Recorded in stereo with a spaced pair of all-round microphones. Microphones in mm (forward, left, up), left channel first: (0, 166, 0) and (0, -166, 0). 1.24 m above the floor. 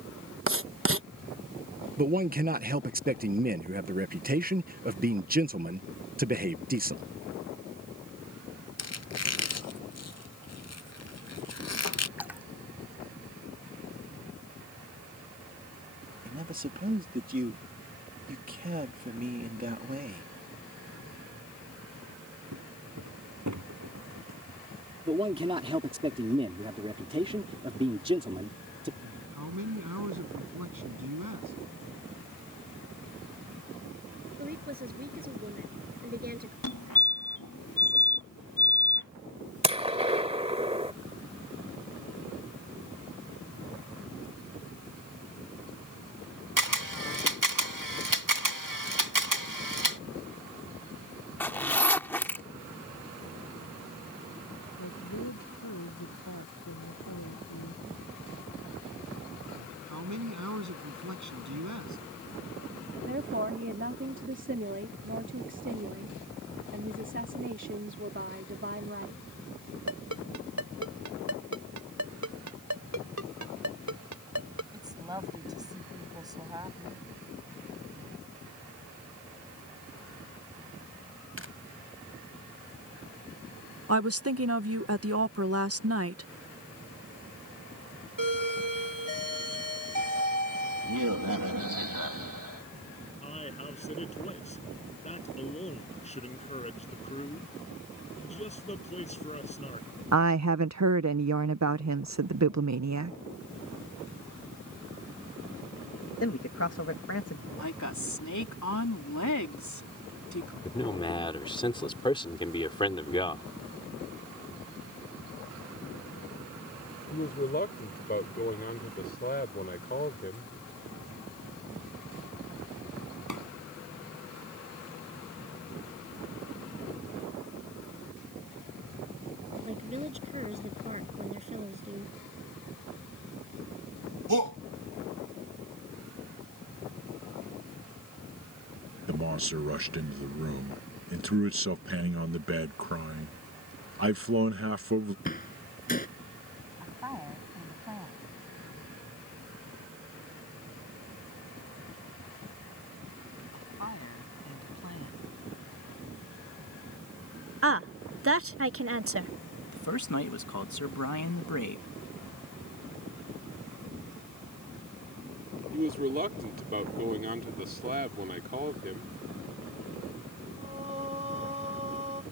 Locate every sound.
0.5 s writing: 40° right (ahead or behind)
2.0 s a man speaking: 25° right (ahead or behind)
8.8 s a squeak: 50° left (ahead or behind)
12.2 s a splash: 5° right (ahead or behind)
16.2 s a man speaking: 25° right (ahead or behind)
22.5 s footsteps: 60° right (ahead or behind); by 24.4 s 50° right (ahead or behind)
25.1 s a man speaking: 15° right (ahead or behind)
29.0 s a man speaking: 75° right (ahead or behind)
34.4 s a woman speaking: 25° right (ahead or behind)
36.6 s a fire alarm: 75° left (ahead or behind)
39.6 s a gunshot: 20° right (ahead or behind)
46.6 s a camera shutter: 70° right (ahead or behind)
51.4 s a zipper: 5° left (ahead or behind)
54.8 s a woman speaking: 65° left (ahead or behind)
59.6 s a man speaking: 60° right (ahead or behind)
63.0 s a woman speaking: 35° right (ahead or behind)
69.9 s a ringtone: 55° right (ahead or behind)
74.7 s a woman speaking: 10° right (ahead or behind)
81.4 s tearing paper: 40° right (ahead or behind)
83.9 s a woman speaking: 45° right (ahead or behind)
88.2 s a doorbell: 75° right (ahead or behind)
93.2 s a man speaking: 20° left (ahead or behind)
100.1 s a woman speaking: 55° right (ahead or behind)
106.2 s a man speaking: 45° left (ahead or behind)
107.5 s a woman speaking: 60° left (ahead or behind)
110.6 s a man speaking: 15° left (ahead or behind)
117.1 s a man speaking: 30° left (ahead or behind)
123.3 s a pop: 65° right (ahead or behind)
129.6 s a woman speaking: 20° right (ahead or behind)
134.3 s a shout: 70° right (ahead or behind)
139.1 s a man speaking: 40° right (ahead or behind)
145.2 s a door slam: 25° left (ahead or behind)
146.8 s a woman speaking: 10° right (ahead or behind)
153.5 s a woman speaking: 50° left (ahead or behind)
157.6 s a woman speaking: 40° right (ahead or behind)
159.7 s a man speaking: 60° left (ahead or behind)
165.7 s a man speaking: 25° right (ahead or behind)
170.6 s singing: 20° right (ahead or behind)